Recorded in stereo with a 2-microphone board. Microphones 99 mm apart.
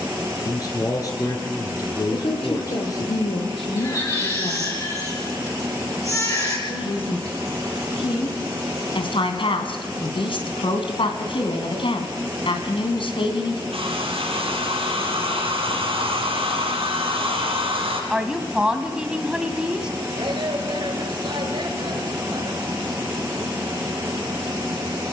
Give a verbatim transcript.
Small square pieces of rose As time passed, the beast approached about the period of the camp. Afternoon was fading into... Are you fond of eating honeybees?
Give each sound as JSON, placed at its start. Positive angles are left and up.
{"t": 0.5, "sound": "a man speaking", "side_deg": 40, "distance_m": 5.5}
{"t": 2.1, "sound": "a woman speaking", "side_deg": 65, "distance_m": 5.5}
{"t": 3.8, "sound": "a baby crying", "side_deg": 35, "distance_m": 7.0}
{"t": 6.7, "sound": "a woman speaking", "side_deg": 70, "distance_m": 5.0}
{"t": 8.9, "sound": "a woman speaking", "side_deg": 65, "distance_m": 3.5}
{"t": 13.7, "sound": "a hair dryer", "side_deg": -75, "distance_m": 6.0}
{"t": 18.1, "sound": "a woman speaking", "side_deg": -10, "distance_m": 2.0}
{"t": 20.2, "sound": "a woman speaking", "side_deg": -55, "distance_m": 6.5}